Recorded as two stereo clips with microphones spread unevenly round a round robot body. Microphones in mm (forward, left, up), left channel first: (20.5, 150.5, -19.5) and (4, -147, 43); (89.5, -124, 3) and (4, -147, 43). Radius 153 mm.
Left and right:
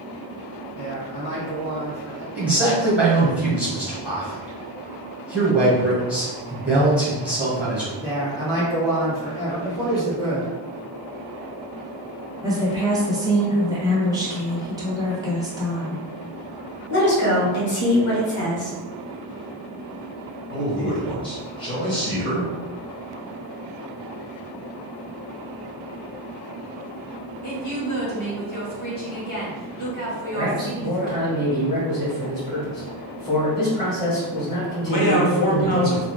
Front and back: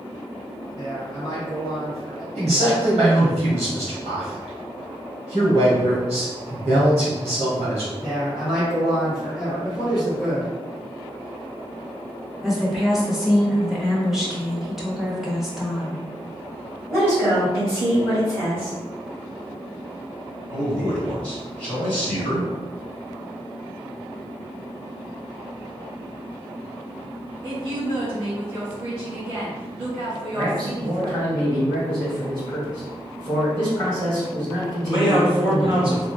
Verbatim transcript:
Yeah, I might go on. Exactly my own views, Mister Bach. Here White rose and yelled to himself on his way. Yeah, I might go on forever, but what is the good? As they passed the scene of the ambuscade, he told her of Gaston. Let us go and see what it says. Oh, who at once? Shall I see her? If you murder me with your screeching again, look out for your Perhaps more time may be requisite for this purpose, for this process was not continued. Weigh out four pounds of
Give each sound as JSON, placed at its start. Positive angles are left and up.
{"t": 0.8, "sound": "a man speaking", "azimuth_deg": 55, "distance_m": 1.1}
{"t": 2.4, "sound": "a man speaking", "azimuth_deg": 175, "distance_m": 1.4}
{"t": 8.0, "sound": "a man speaking", "azimuth_deg": 65, "distance_m": 1.2}
{"t": 12.4, "sound": "a woman speaking", "azimuth_deg": -5, "distance_m": 0.9}
{"t": 16.9, "sound": "a woman speaking", "azimuth_deg": 100, "distance_m": 1.4}
{"t": 20.5, "sound": "a man speaking", "azimuth_deg": 40, "distance_m": 1.8}
{"t": 27.4, "sound": "a woman speaking", "azimuth_deg": 105, "distance_m": 1.5}
{"t": 30.3, "sound": "a man speaking", "azimuth_deg": 140, "distance_m": 1.9}
{"t": 34.9, "sound": "a man speaking", "azimuth_deg": 90, "distance_m": 1.2}